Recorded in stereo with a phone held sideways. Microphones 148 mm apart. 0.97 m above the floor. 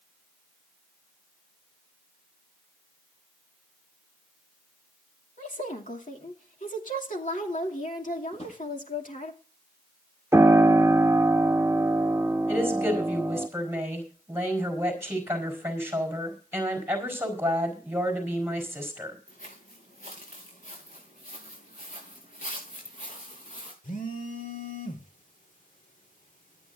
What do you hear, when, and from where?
5.4 s a woman speaking: 60° left (ahead or behind), 2.5 m
8.3 s a drawer: 45° left (ahead or behind), 8.5 m
10.3 s a piano: 20° right (ahead or behind), 0.6 m
12.5 s a woman speaking: 15° right (ahead or behind), 4.5 m
19.3 s footsteps: 70° left (ahead or behind), 8 m; by 23.7 s 55° left (ahead or behind), 6.5 m
23.8 s a phone buzzing: 60° left (ahead or behind), 2 m